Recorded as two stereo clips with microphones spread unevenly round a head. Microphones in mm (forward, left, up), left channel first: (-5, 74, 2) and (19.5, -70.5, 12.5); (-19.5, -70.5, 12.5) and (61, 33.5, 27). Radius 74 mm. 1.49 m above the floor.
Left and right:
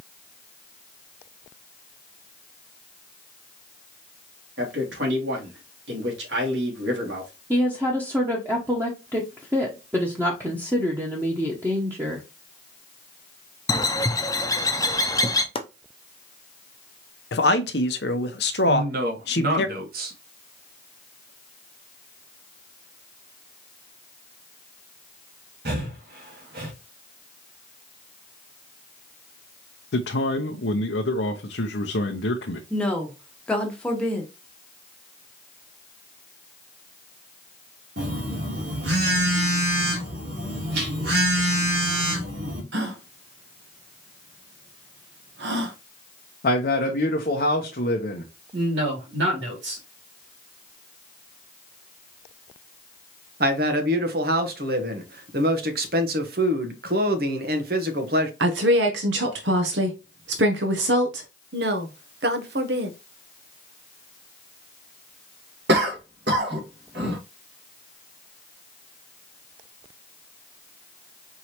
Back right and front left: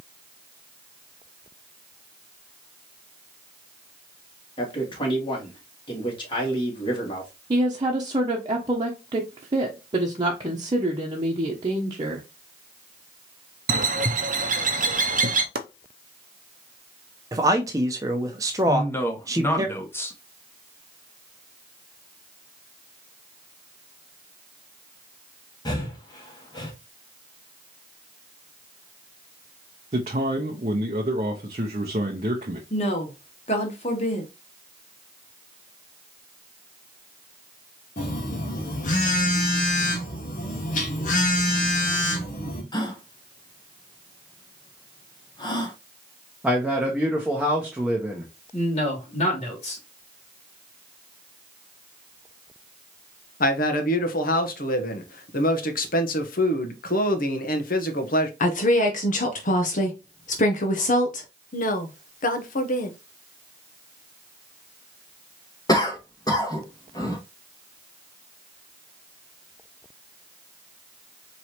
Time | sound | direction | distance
4.6 | a man speaking | 75° right | 2.5 m
7.5 | a woman speaking | 5° right | 0.9 m
13.7 | a bird | 35° left | 0.6 m
15.6 | chopping | 40° left | 0.5 m
17.3 | a man speaking | 120° left | 0.8 m
18.7 | a man speaking | 55° right | 1.3 m
25.6 | breathing | 65° right | 1.6 m
29.9 | a man speaking | 105° left | 0.7 m
32.7 | a woman speaking | straight behind | 1.3 m
38.0 | a phone buzzing | 100° right | 1.7 m
42.7 | a gasp | 70° right | 1.1 m
46.4 | a man speaking | 135° left | 0.7 m
48.5 | a man speaking | 85° right | 2.5 m
53.4 | a man speaking | 110° right | 1.0 m
58.4 | a woman speaking | 100° right | 0.8 m
61.5 | a woman speaking | 100° right | 0.8 m
65.7 | a cough | 65° right | 1.9 m